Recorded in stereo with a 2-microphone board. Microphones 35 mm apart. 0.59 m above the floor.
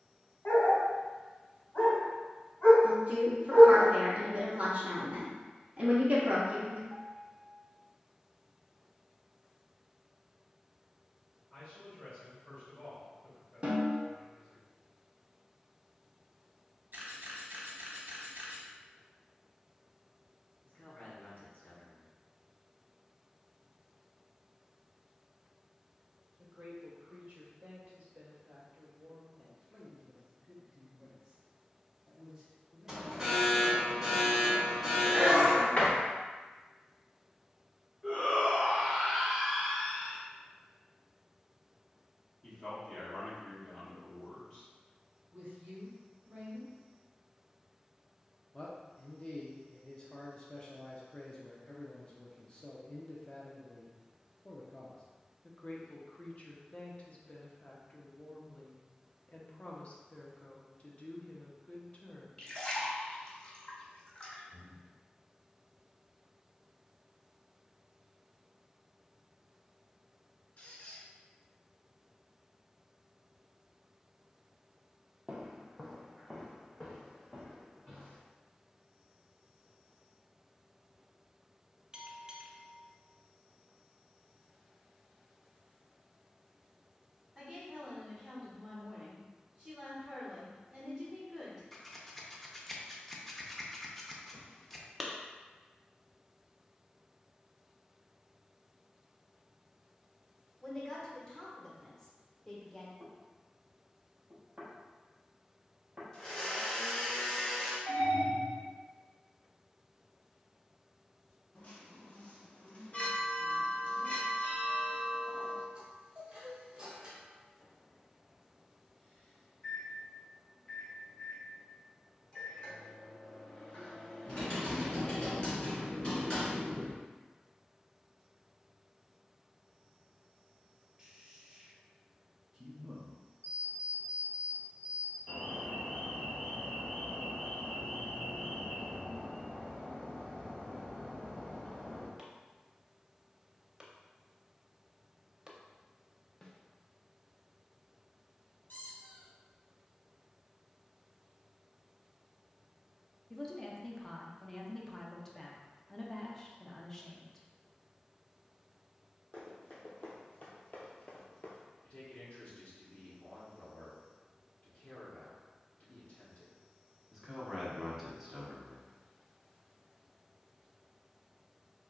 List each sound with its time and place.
0.5 s a dog barking: 60° left (ahead or behind), 0.9 m; by 3.8 s 40° left (ahead or behind), 3 m
2.8 s a woman speaking: 45° right (ahead or behind), 0.9 m
6.9 s a piano: 55° right (ahead or behind), 0.6 m
11.5 s a man speaking: 45° left (ahead or behind), 1.7 m
13.6 s a snare drum: 35° right (ahead or behind), 0.9 m
16.9 s a camera shutter: 75° right (ahead or behind), 0.9 m
20.6 s a man speaking: 50° left (ahead or behind), 1.4 m
26.4 s a woman speaking: 55° right (ahead or behind), 1.2 m
29.4 s a man speaking: 20° right (ahead or behind), 0.8 m
32.9 s an alarm: 10° right (ahead or behind), 1.0 m
35.8 s a door slam: 45° left (ahead or behind), 0.9 m
38.0 s a shout: 5° right (ahead or behind), 1.7 m
42.4 s a man speaking: 25° left (ahead or behind), 1.5 m
45.3 s a woman speaking: 45° right (ahead or behind), 1.5 m
48.5 s a man speaking: 20° left (ahead or behind), 0.6 m
55.4 s a woman speaking: 35° left (ahead or behind), 0.7 m
62.4 s a splash: 25° left (ahead or behind), 0.9 m
64.5 s breathing: 5° right (ahead or behind), 0.9 m
70.6 s a squeak: 45° left (ahead or behind), 0.8 m
75.3 s footsteps: 25° right (ahead or behind), 0.7 m; by 78.2 s 25° left (ahead or behind), 2.5 m
81.9 s a bell: 25° right (ahead or behind), 0.5 m
87.3 s a woman speaking: centre (ahead or behind), 1.5 m
91.7 s scissors: 5° left (ahead or behind), 0.5 m
95.0 s a clap: centre (ahead or behind), 0.6 m
100.6 s a woman speaking: 20° left (ahead or behind), 1.1 m
103.0 s knocking: 50° right (ahead or behind), 0.9 m
106.1 s a blender: 15° left (ahead or behind), 1.3 m
107.9 s an alarm: 25° right (ahead or behind), 1.1 m
111.5 s a chime: 40° left (ahead or behind), 0.9 m
115.8 s a chime: 25° right (ahead or behind), 1.2 m
117.6 s a microwave: 30° left (ahead or behind), 1.5 m
124.2 s typing on a keyboard: 25° left (ahead or behind), 2.0 m
131.0 s a man speaking: 20° right (ahead or behind), 0.7 m
133.4 s an alarm clock: 65° left (ahead or behind), 1.1 m
135.3 s an alarm: 50° left (ahead or behind), 1.1 m
142.2 s chopping: 20° right (ahead or behind), 0.6 m
146.4 s a snare drum: 20° left (ahead or behind), 0.5 m
148.7 s a squeak: 60° left (ahead or behind), 1.6 m
153.3 s a woman speaking: 10° left (ahead or behind), 0.6 m
159.3 s running footsteps: 40° left (ahead or behind), 1.5 m
161.8 s a man speaking: 45° left (ahead or behind), 1.0 m
167.1 s a man speaking: 5° right (ahead or behind), 0.9 m